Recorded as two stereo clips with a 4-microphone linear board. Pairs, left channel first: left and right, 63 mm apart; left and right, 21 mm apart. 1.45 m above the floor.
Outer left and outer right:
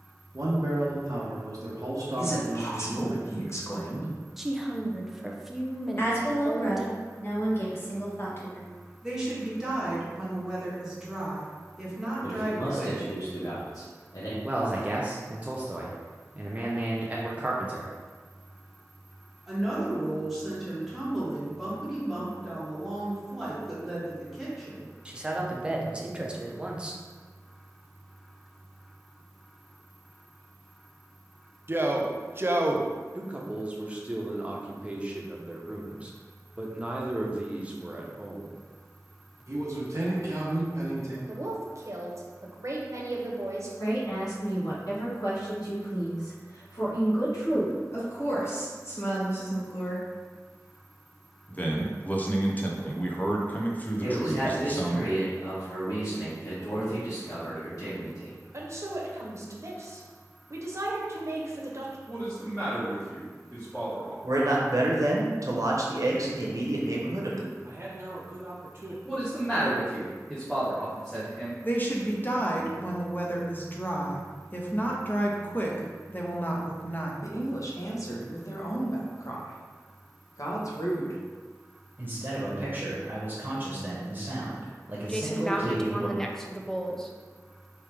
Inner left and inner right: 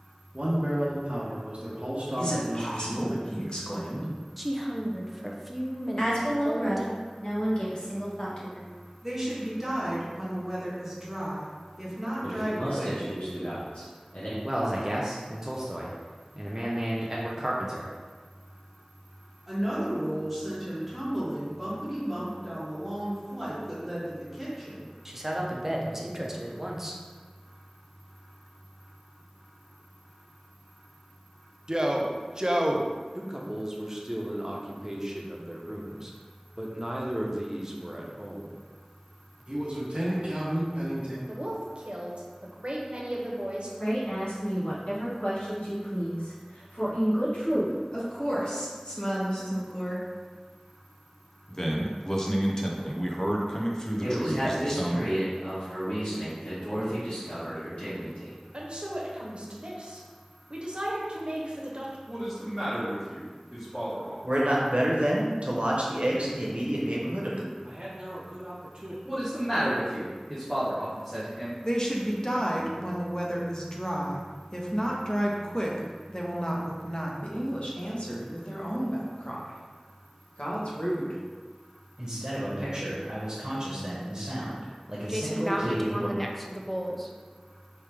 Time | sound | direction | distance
0.3 | a man speaking | 70° right (ahead or behind) | 0.9 m
2.2 | a man speaking | 50° left (ahead or behind) | 1.1 m
4.4 | a woman speaking | 5° right (ahead or behind) | 0.6 m
6.0 | a woman speaking | 40° left (ahead or behind) | 1.2 m
9.0 | a woman speaking | 10° right (ahead or behind) | 1.5 m
12.2 | a man speaking | 75° left (ahead or behind) | 1.0 m
14.4 | a man speaking | 20° right (ahead or behind) | 0.5 m
19.5 | a woman speaking | 5° right (ahead or behind) | 2.0 m
25.1 | a man speaking | 15° right (ahead or behind) | 0.6 m
31.7 | a man speaking | 40° right (ahead or behind) | 0.5 m
33.1 | a man speaking | 20° right (ahead or behind) | 0.8 m
39.5 | a man speaking | 55° right (ahead or behind) | 1.0 m
41.3 | a woman speaking | 50° right (ahead or behind) | 0.9 m
43.8 | a woman speaking | 80° left | 1.8 m
47.9 | a woman speaking | 45° left (ahead or behind) | 1.7 m
51.5 | a man speaking | 25° left (ahead or behind) | 0.8 m
54.0 | a man speaking | 75° left (ahead or behind) | 1.7 m
58.5 | a woman speaking | 50° right (ahead or behind) | 0.9 m
62.1 | a man speaking | 15° left (ahead or behind) | 1.4 m
64.2 | a man speaking | 60° right (ahead or behind) | 1.0 m
67.6 | a man speaking | 40° right (ahead or behind) | 0.7 m
69.0 | a man speaking | 5° left (ahead or behind) | 1.0 m
71.6 | a woman speaking | 30° left (ahead or behind) | 0.8 m
77.2 | a woman speaking | 60° left (ahead or behind) | 1.1 m
82.0 | a man speaking | 25° right (ahead or behind) | 0.9 m
85.1 | a woman speaking | 10° left (ahead or behind) | 0.5 m